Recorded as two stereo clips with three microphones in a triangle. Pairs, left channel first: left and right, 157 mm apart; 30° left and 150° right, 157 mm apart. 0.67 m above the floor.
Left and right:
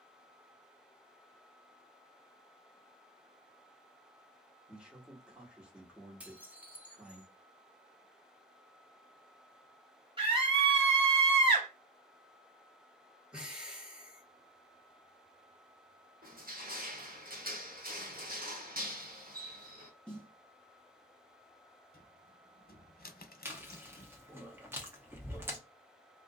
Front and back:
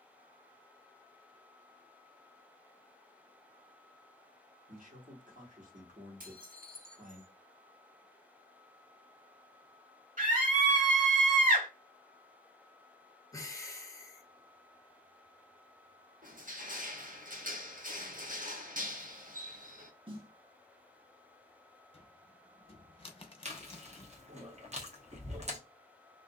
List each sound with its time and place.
4.7 s a man speaking: 175° right, 1.4 m
6.2 s dishes clattering: 170° right, 0.8 m
10.2 s a scream: 145° right, 1.5 m
13.3 s breathing: 10° right, 0.7 m
16.2 s crushing: 115° right, 0.9 m
20.1 s a snare drum: 175° left, 1.0 m
21.9 s a cupboard door: 80° left, 0.6 m
23.4 s chewing: 160° right, 0.9 m